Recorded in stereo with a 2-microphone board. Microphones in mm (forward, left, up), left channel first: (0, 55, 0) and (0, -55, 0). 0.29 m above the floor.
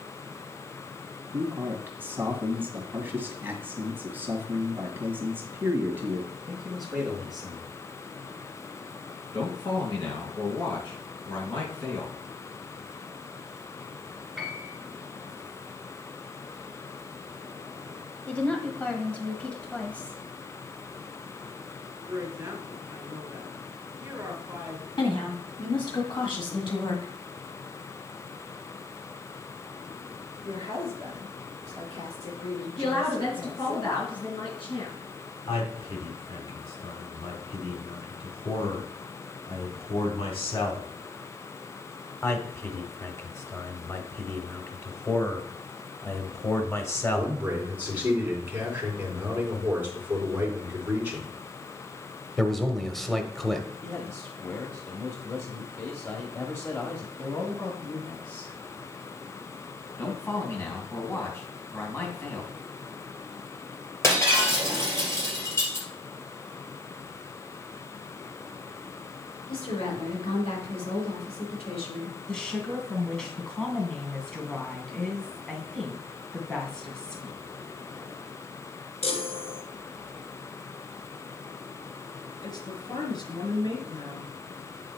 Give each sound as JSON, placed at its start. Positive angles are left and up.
{"t": 1.3, "sound": "a man speaking", "side_deg": -20, "distance_m": 1.8}
{"t": 6.5, "sound": "a man speaking", "side_deg": -5, "distance_m": 2.5}
{"t": 9.3, "sound": "a man speaking", "side_deg": 45, "distance_m": 3.0}
{"t": 14.4, "sound": "a piano", "side_deg": -5, "distance_m": 1.6}
{"t": 18.3, "sound": "a woman speaking", "side_deg": 15, "distance_m": 1.4}
{"t": 22.1, "sound": "a man speaking", "side_deg": -20, "distance_m": 3.0}
{"t": 25.0, "sound": "a woman speaking", "side_deg": 50, "distance_m": 1.9}
{"t": 30.4, "sound": "a woman speaking", "side_deg": 75, "distance_m": 3.5}
{"t": 32.8, "sound": "a woman speaking", "side_deg": 50, "distance_m": 4.0}
{"t": 35.5, "sound": "a man speaking", "side_deg": 60, "distance_m": 2.5}
{"t": 42.2, "sound": "a man speaking", "side_deg": 25, "distance_m": 1.2}
{"t": 47.1, "sound": "a man speaking", "side_deg": -15, "distance_m": 3.0}
{"t": 52.4, "sound": "a man speaking", "side_deg": 0, "distance_m": 1.0}
{"t": 53.8, "sound": "a man speaking", "side_deg": 25, "distance_m": 1.0}
{"t": 57.2, "sound": "a man speaking", "side_deg": 50, "distance_m": 2.0}
{"t": 60.0, "sound": "a man speaking", "side_deg": 25, "distance_m": 3.0}
{"t": 64.0, "sound": "breaking glass", "side_deg": 25, "distance_m": 3.0}
{"t": 69.5, "sound": "a woman speaking", "side_deg": 70, "distance_m": 3.5}
{"t": 72.3, "sound": "a woman speaking", "side_deg": 5, "distance_m": 2.0}
{"t": 79.0, "sound": "a chime", "side_deg": 65, "distance_m": 1.1}
{"t": 82.4, "sound": "a woman speaking", "side_deg": 45, "distance_m": 2.5}